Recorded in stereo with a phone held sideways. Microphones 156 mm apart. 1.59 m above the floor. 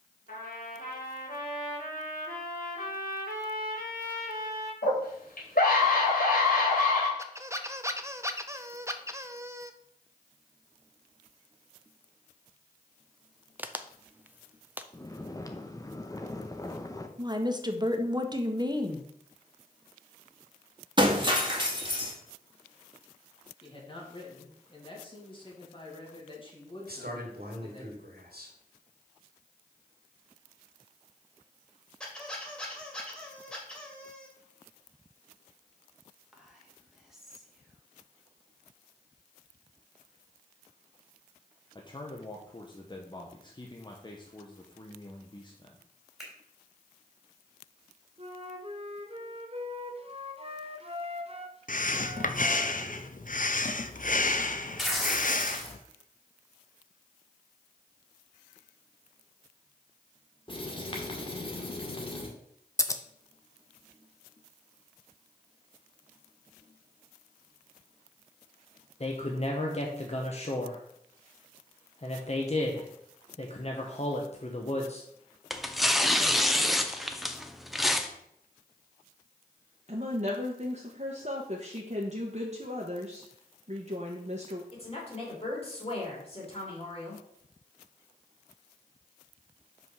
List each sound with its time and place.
0.3 s a trumpet: 65° left (ahead or behind), 2 m
4.8 s a scream: 70° left (ahead or behind), 4 m
7.2 s a squeak: 20° right (ahead or behind), 0.6 m
13.6 s a crack: 10° right (ahead or behind), 0.5 m
14.9 s snoring: 20° left (ahead or behind), 0.8 m
17.2 s a woman speaking: 25° right (ahead or behind), 1.0 m
21.0 s breaking glass: 30° right (ahead or behind), 2 m
23.6 s a man speaking: 35° left (ahead or behind), 2.5 m
26.9 s a man speaking: 85° right, 2.5 m
32.0 s a squeak: 5° left (ahead or behind), 2 m
36.3 s whispering: 5° right (ahead or behind), 2.5 m
41.8 s a man speaking: 30° left (ahead or behind), 0.9 m
46.2 s a finger snap: centre (ahead or behind), 4 m
48.2 s a flute: 40° right (ahead or behind), 1.0 m
51.7 s breathing: 60° left (ahead or behind), 0.6 m
54.8 s tearing paper: centre (ahead or behind), 1.7 m
60.5 s writing: 35° left (ahead or behind), 1.7 m
62.8 s scissors: 20° left (ahead or behind), 0.6 m
69.0 s a man speaking: 45° left (ahead or behind), 1.0 m
75.5 s tearing paper: centre (ahead or behind), 0.7 m
79.9 s a woman speaking: 50° right (ahead or behind), 1.1 m
84.7 s a woman speaking: 40° left (ahead or behind), 3 m